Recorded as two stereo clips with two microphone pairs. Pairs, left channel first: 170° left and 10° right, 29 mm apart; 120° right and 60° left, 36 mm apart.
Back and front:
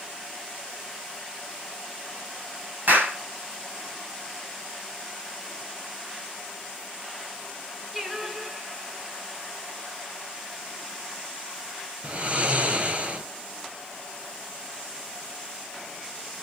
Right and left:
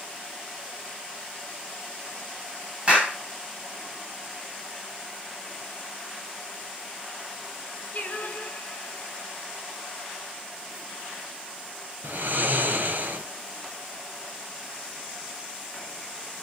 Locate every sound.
2.9 s a clap: 5° left, 3 m
7.9 s singing: 90° right, 2 m
12.0 s snoring: 40° left, 1.4 m